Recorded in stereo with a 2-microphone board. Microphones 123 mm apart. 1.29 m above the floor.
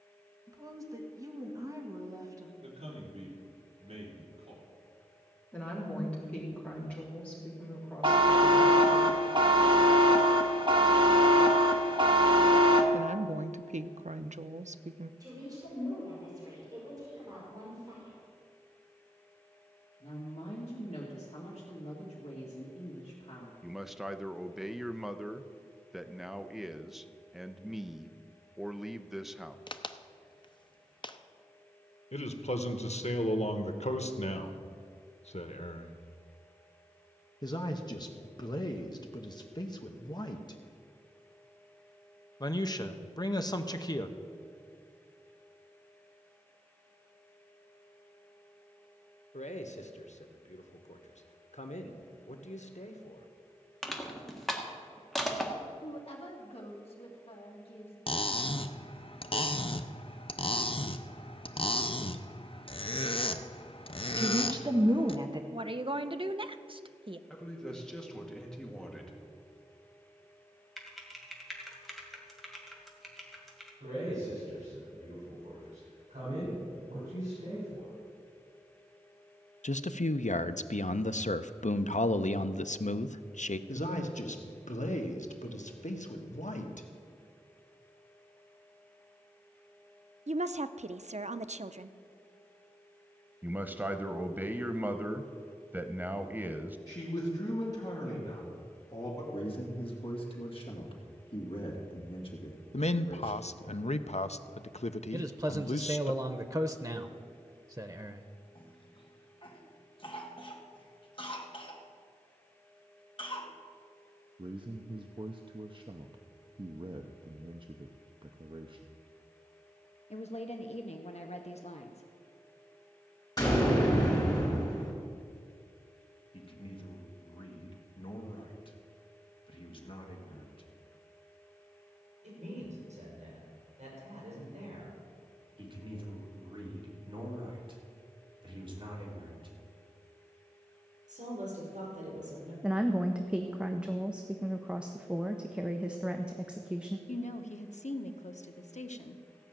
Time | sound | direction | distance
0.5 | a woman speaking | 30° right (ahead or behind) | 1.9 m
2.6 | a man speaking | 60° right (ahead or behind) | 3.5 m
5.5 | a woman speaking | 10° left (ahead or behind) | 3.5 m
8.0 | a buzzer | 40° right (ahead or behind) | 1.1 m
12.9 | a woman speaking | 75° right (ahead or behind) | 0.5 m
15.2 | a woman speaking | 30° right (ahead or behind) | 5.5 m
20.0 | a woman speaking | 45° left (ahead or behind) | 2.5 m
23.6 | a man speaking | 5° right (ahead or behind) | 0.6 m
29.7 | a crack | 40° left (ahead or behind) | 0.6 m
32.1 | a man speaking | 65° left (ahead or behind) | 1.0 m
37.4 | a man speaking | 35° left (ahead or behind) | 0.8 m
42.4 | a man speaking | 35° left (ahead or behind) | 0.8 m
49.3 | a man speaking | 70° left (ahead or behind) | 1.2 m
53.8 | crushing | centre (ahead or behind) | 1.5 m
55.8 | a woman speaking | 50° left (ahead or behind) | 2.5 m
58.1 | cutlery clinking | 45° left (ahead or behind) | 0.6 m
64.2 | a woman speaking | 40° right (ahead or behind) | 0.7 m
65.5 | a woman speaking | 45° right (ahead or behind) | 0.6 m
67.3 | a man speaking | 5° left (ahead or behind) | 2.0 m
70.8 | typing on a keyboard | centre (ahead or behind) | 2 m
73.8 | a man speaking | 80° right | 6 m
79.6 | a man speaking | 80° left | 0.5 m
83.7 | a man speaking | 85° left | 1.3 m
90.3 | a woman speaking | 70° right (ahead or behind) | 0.5 m
93.4 | a man speaking | 15° right (ahead or behind) | 0.7 m
96.9 | a man speaking | 30° left (ahead or behind) | 2.5 m
99.3 | a man speaking | 45° left (ahead or behind) | 2.5 m
102.7 | a man speaking | 65° left (ahead or behind) | 0.5 m
105.1 | a man speaking | 30° right (ahead or behind) | 0.6 m
108.5 | a cough | 45° left (ahead or behind) | 2.0 m
114.4 | a man speaking | 45° right (ahead or behind) | 0.6 m
120.1 | a woman speaking | 60° left (ahead or behind) | 0.8 m
123.4 | an explosion | 30° left (ahead or behind) | 5 m
126.3 | a man speaking | 45° left (ahead or behind) | 1.9 m
132.2 | a man speaking | 70° right (ahead or behind) | 5.5 m
135.6 | a man speaking | 45° right (ahead or behind) | 3 m
141.1 | a woman speaking | 85° right | 5.5 m
142.6 | a woman speaking | 10° right (ahead or behind) | 0.7 m
147.1 | a woman speaking | 75° left (ahead or behind) | 0.9 m